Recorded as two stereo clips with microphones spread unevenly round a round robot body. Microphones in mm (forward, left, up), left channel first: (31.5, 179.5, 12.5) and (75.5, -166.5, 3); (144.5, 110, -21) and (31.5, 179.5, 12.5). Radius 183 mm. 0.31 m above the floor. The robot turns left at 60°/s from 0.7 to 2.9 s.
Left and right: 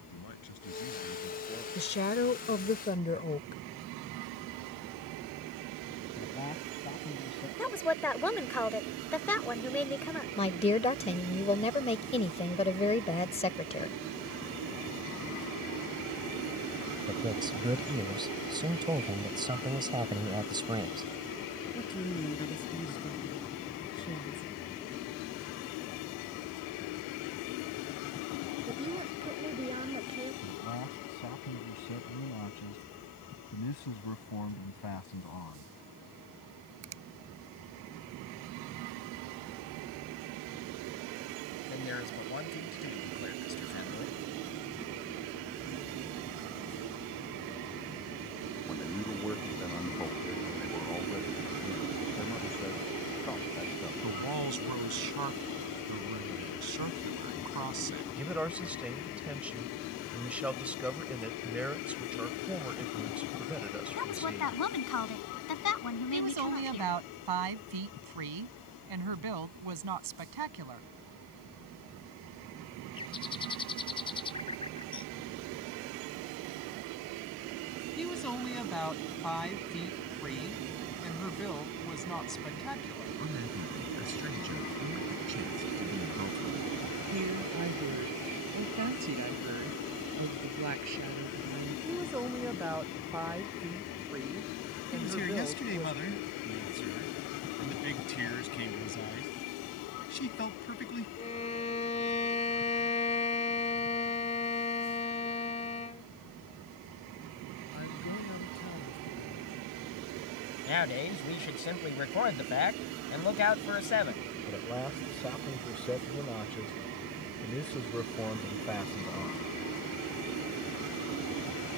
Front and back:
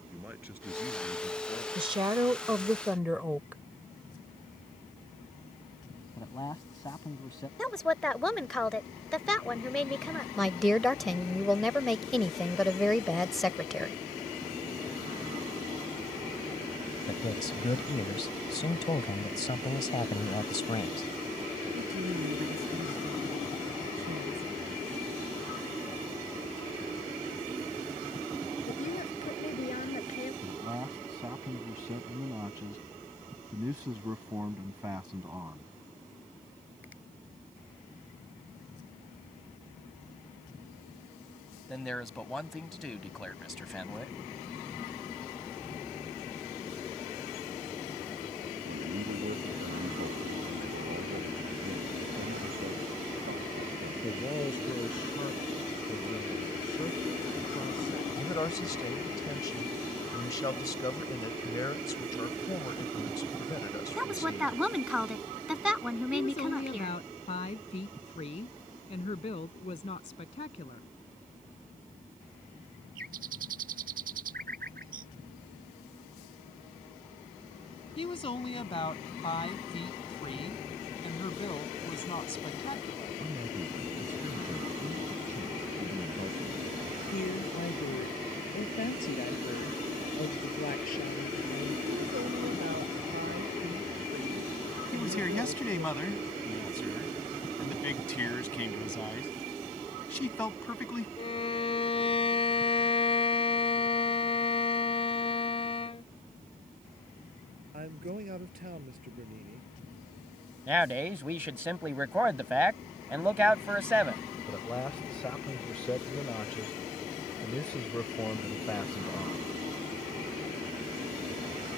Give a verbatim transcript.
The shadow of the thunder oak. That was what that woman called it. The fat one who made me come up. My dear D'Artagnan, you will never make anything but a very bad secretary. The Pig's good ears soon told him that something is happening at the springs. What do you mean by this? The nooses were formed and fastened on. Then there is but one thing to do, declared Mister Fenwood. When the needlework had been unfolded, they were all ready to begin. The walls rose sharply, the room circled across it. Give it Darcy stayed attention. We shall discover in it merits which our former ignorance prevented us. That was what that woman called it. The fat one who made me come up here. She was only about five feet three, and her build was not spectacular. He was only about five feet three, and her build was not spectacular. A stranger chance to be here I heard. You fancied I heard. Of the black shadow. He was only about five feet three. He was here yesterday, Mother, he answered, and the big tears came to his eyes. She felt perfectly... I'm going out of town, Mister Whittington. Nowadays, we should simply record the fact and look out for a seven. But at last, the saplings were set in the notches, the nooses were formed and fastened on.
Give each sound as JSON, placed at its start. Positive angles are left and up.
{"t": 0.1, "sound": "a man speaking", "azimuth_deg": 70}
{"t": 1.8, "sound": "a woman speaking", "azimuth_deg": 125}
{"t": 6.2, "sound": "a man speaking", "azimuth_deg": 25}
{"t": 7.6, "sound": "a woman speaking", "azimuth_deg": 15}
{"t": 10.4, "sound": "a woman speaking", "azimuth_deg": 35}
{"t": 17.1, "sound": "a man speaking", "azimuth_deg": -10}
{"t": 21.8, "sound": "a woman speaking", "azimuth_deg": 175}
{"t": 28.7, "sound": "a woman speaking", "azimuth_deg": -10}
{"t": 30.4, "sound": "a man speaking", "azimuth_deg": 80}
{"t": 36.8, "sound": "a finger snap", "azimuth_deg": -120}
{"t": 41.7, "sound": "a man speaking", "azimuth_deg": 50}
{"t": 48.6, "sound": "a man speaking", "azimuth_deg": -175}
{"t": 54.0, "sound": "a man speaking", "azimuth_deg": -105}
{"t": 58.2, "sound": "a man speaking", "azimuth_deg": 0}
{"t": 64.0, "sound": "a woman speaking", "azimuth_deg": 65}
{"t": 66.1, "sound": "a woman speaking", "azimuth_deg": -90}
{"t": 73.0, "sound": "a bird", "azimuth_deg": 175}
{"t": 78.0, "sound": "a woman speaking", "azimuth_deg": 10}
{"t": 83.2, "sound": "a man speaking", "azimuth_deg": -140}
{"t": 87.1, "sound": "a woman speaking", "azimuth_deg": -40}
{"t": 91.8, "sound": "a woman speaking", "azimuth_deg": -165}
{"t": 94.9, "sound": "a man speaking", "azimuth_deg": 40}
{"t": 101.2, "sound": "a violin", "azimuth_deg": 25}
{"t": 107.7, "sound": "a man speaking", "azimuth_deg": 150}
{"t": 110.7, "sound": "a man speaking", "azimuth_deg": 65}
{"t": 114.5, "sound": "a man speaking", "azimuth_deg": 10}